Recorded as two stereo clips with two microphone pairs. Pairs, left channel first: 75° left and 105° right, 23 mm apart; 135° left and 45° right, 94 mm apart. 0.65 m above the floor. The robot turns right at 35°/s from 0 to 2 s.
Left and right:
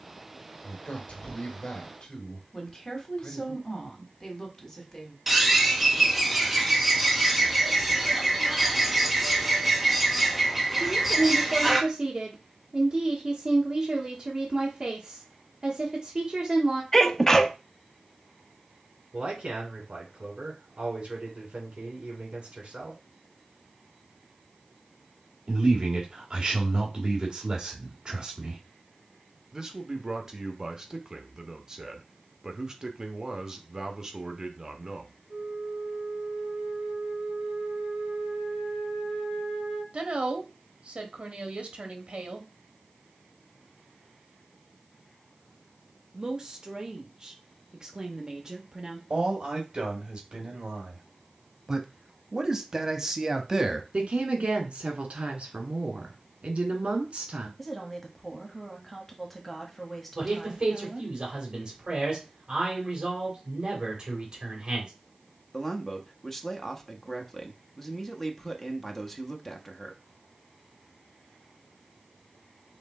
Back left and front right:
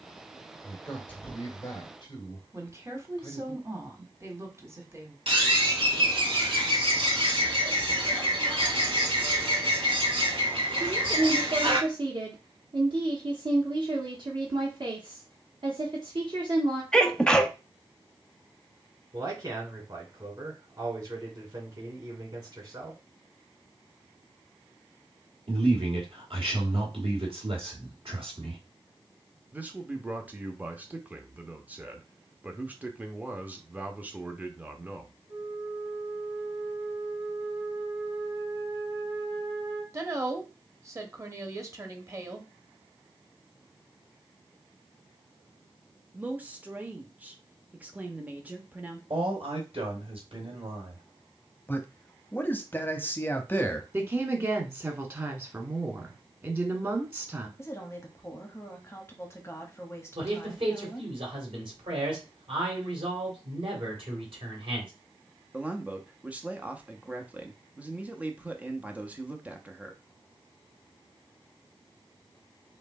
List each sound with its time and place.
0.6 s a man speaking: 45° left, 1.9 m; by 3.5 s 95° left, 1.9 m
2.5 s a woman speaking: 10° left, 1.4 m
5.3 s a bird: 20° right, 0.9 m
10.8 s a woman speaking: 55° right, 1.2 m
16.9 s a sneeze: 60° left, 0.5 m
19.1 s a man speaking: 85° right, 2.5 m
25.5 s a man speaking: 50° right, 1.7 m
29.5 s a man speaking: 90° right, 0.8 m
35.3 s a flute: 80° right, 1.5 m
39.9 s a woman speaking: 95° right, 1.1 m
46.1 s a woman speaking: 95° right, 0.8 m
49.1 s a man speaking: 60° right, 3 m
51.7 s a man speaking: 165° right, 0.7 m
53.9 s a woman speaking: 105° right, 1.4 m
57.6 s a woman speaking: 155° left, 1.0 m
60.1 s a man speaking: 55° right, 2.5 m
65.5 s a man speaking: 15° left, 0.8 m